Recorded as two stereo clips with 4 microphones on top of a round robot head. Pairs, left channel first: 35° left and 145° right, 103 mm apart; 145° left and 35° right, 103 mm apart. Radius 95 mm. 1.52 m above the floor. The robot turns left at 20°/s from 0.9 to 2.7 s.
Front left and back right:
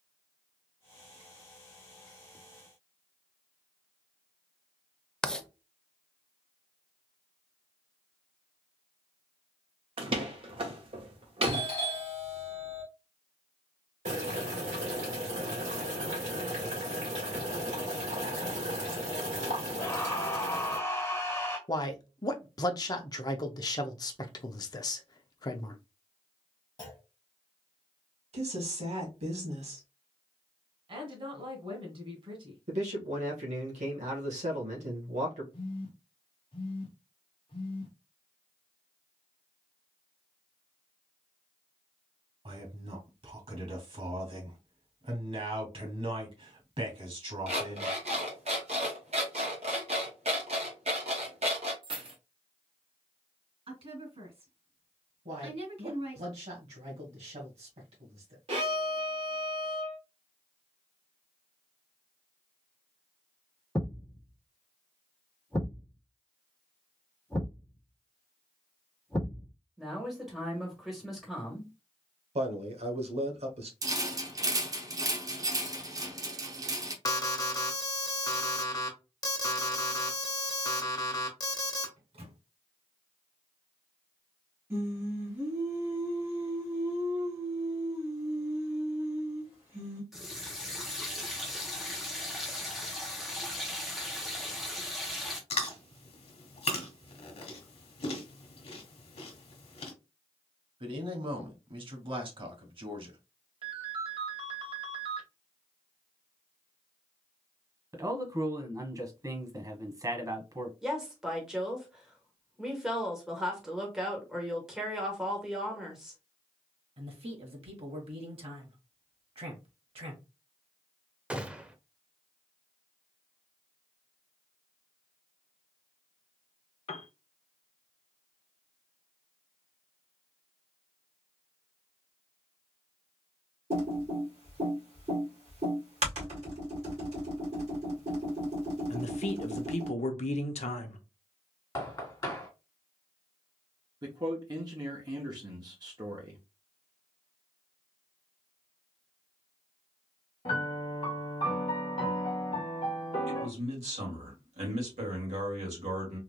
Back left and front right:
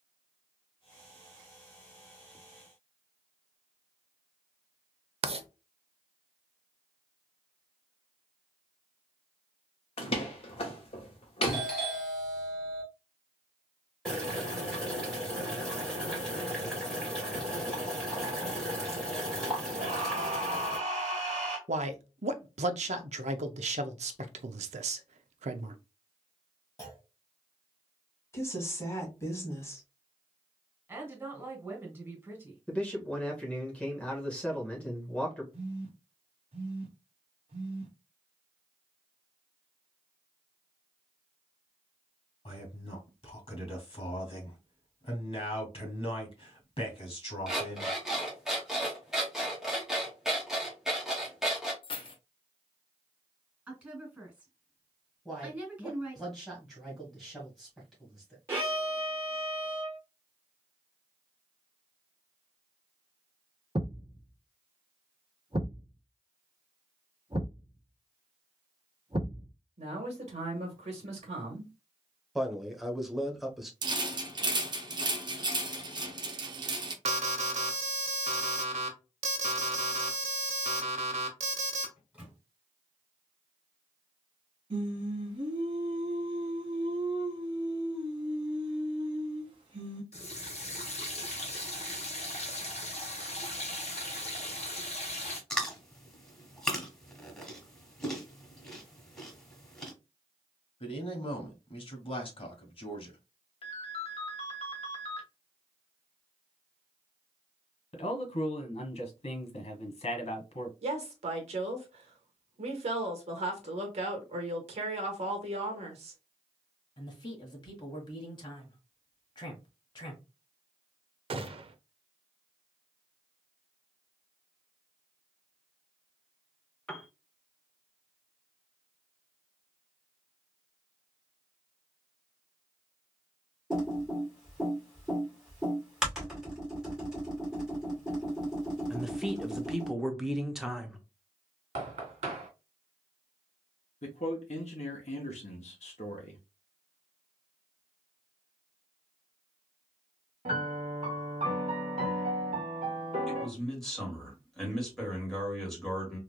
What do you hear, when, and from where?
5.2 s writing: 45° right, 0.6 m
10.0 s a door slam: straight behind, 1.0 m
11.4 s a doorbell: 120° right, 2.5 m
14.1 s boiling: 130° right, 2.5 m
19.8 s a scream: 30° right, 1.6 m
21.7 s a man speaking: 20° right, 0.5 m
26.8 s a clunk: 85° left, 0.8 m
28.3 s a woman speaking: 150° right, 1.7 m
30.9 s a woman speaking: 105° right, 1.9 m
32.7 s a man speaking: 135° right, 1.5 m
35.5 s a phone buzzing: 5° right, 0.7 m
42.5 s a man speaking: 175° right, 2.5 m
47.5 s an alarm clock: 120° right, 0.9 m
51.8 s keys jangling: straight behind, 0.6 m
53.7 s a woman speaking: 115° right, 2.5 m
55.2 s a man speaking: 125° right, 1.4 m
58.5 s a violin: 105° right, 1.8 m
63.8 s a thud: 30° right, 1.2 m
69.8 s a man speaking: 55° right, 1.4 m
72.3 s a man speaking: 125° right, 0.9 m
73.8 s a rattle: 85° right, 0.6 m
77.0 s an alarm: 20° right, 0.9 m
82.0 s a microwave: 115° right, 2.5 m
84.7 s singing: 75° right, 1.2 m
90.1 s a running tap: 130° left, 0.5 m
95.5 s chewing: 60° left, 1.3 m
100.8 s a man speaking: straight behind, 1.3 m
103.6 s a ringtone: 175° left, 0.8 m
107.9 s a man speaking: 160° left, 1.5 m
110.8 s a woman speaking: 60° right, 1.3 m
117.0 s a man speaking: 170° right, 1.3 m
121.3 s a gunshot: 65° right, 0.6 m
126.9 s a piano: 60° left, 0.6 m
133.7 s typing on a keyboard: 120° right, 2 m
138.9 s a man speaking: 50° left, 0.7 m
141.8 s knocking: 25° right, 2.0 m
144.0 s a man speaking: 165° left, 0.8 m
150.4 s a piano: 5° right, 1.2 m
153.3 s a man speaking: 130° right, 2 m